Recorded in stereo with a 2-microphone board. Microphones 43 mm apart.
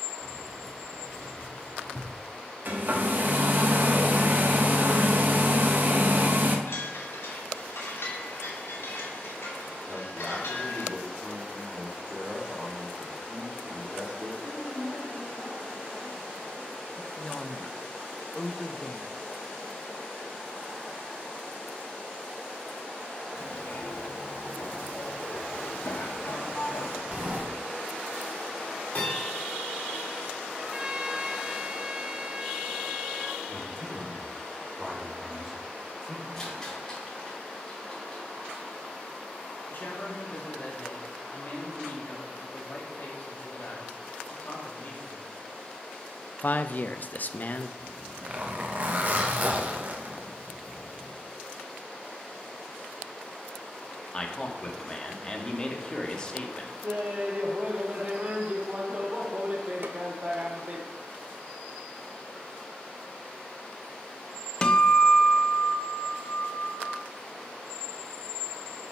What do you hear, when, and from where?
0.2 s keys jangling: 10° left (ahead or behind), 0.9 m
2.6 s a hair dryer: 50° right (ahead or behind), 1.2 m
6.7 s a chime: 75° left (ahead or behind), 2 m
9.9 s a man speaking: 30° right (ahead or behind), 3 m
14.4 s a woman speaking: 65° right (ahead or behind), 2.5 m
17.0 s a woman speaking: 15° left (ahead or behind), 0.6 m
23.4 s a zipper: 70° left (ahead or behind), 2.5 m
27.1 s a sliding door: 40° right (ahead or behind), 1.7 m
28.9 s a bell: 45° left (ahead or behind), 3.5 m
30.5 s a trumpet: 20° right (ahead or behind), 0.7 m
33.5 s a man speaking: centre (ahead or behind), 3 m
36.3 s a rattle: 15° left (ahead or behind), 4 m
39.7 s a man speaking: 50° left (ahead or behind), 2.5 m
46.4 s a man speaking: 45° left (ahead or behind), 0.5 m
47.8 s a zipper: 40° right (ahead or behind), 1.1 m
54.1 s a man speaking: 20° left (ahead or behind), 1.4 m
56.8 s laughter: 35° right (ahead or behind), 1.2 m
59.8 s a snare drum: 55° right (ahead or behind), 0.7 m
64.6 s a guitar: 25° left (ahead or behind), 0.8 m